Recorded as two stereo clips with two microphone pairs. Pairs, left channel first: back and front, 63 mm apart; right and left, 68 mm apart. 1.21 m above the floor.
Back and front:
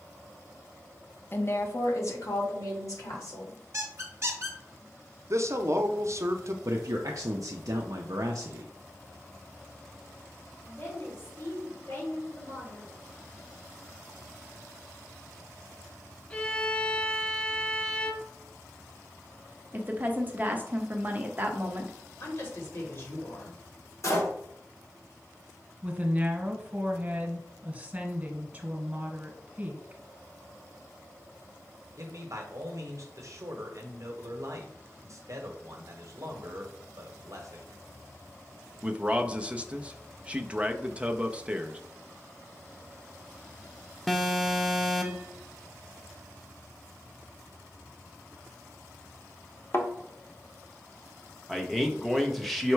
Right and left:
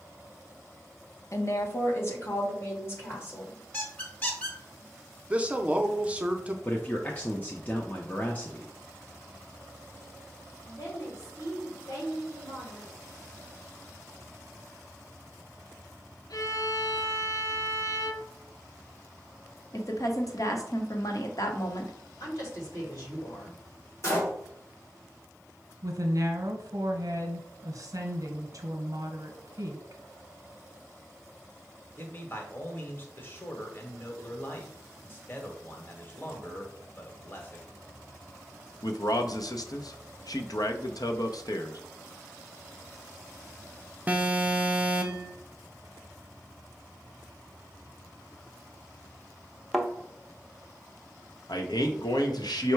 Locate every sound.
1.3 s a woman speaking: 130° right, 0.6 m; by 3.5 s 150° right, 2.5 m
3.7 s a squeak: 30° right, 1.4 m
5.3 s a man speaking: 25° left, 0.6 m
6.7 s a man speaking: 25° right, 0.5 m
10.6 s a woman speaking: 130° right, 1.7 m
16.3 s a violin: 110° right, 0.6 m
19.7 s a woman speaking: 60° right, 0.8 m
22.2 s a woman speaking: 130° right, 1.8 m
24.0 s a door slam: 145° right, 2 m
25.8 s a woman speaking: 60° left, 1.0 m
32.0 s a man speaking: 30° right, 1.1 m
38.8 s a man speaking: 70° right, 0.5 m
44.1 s an alarm: 90° left, 0.6 m
49.7 s a thud: straight behind, 0.7 m
51.5 s a man speaking: 90° right, 0.8 m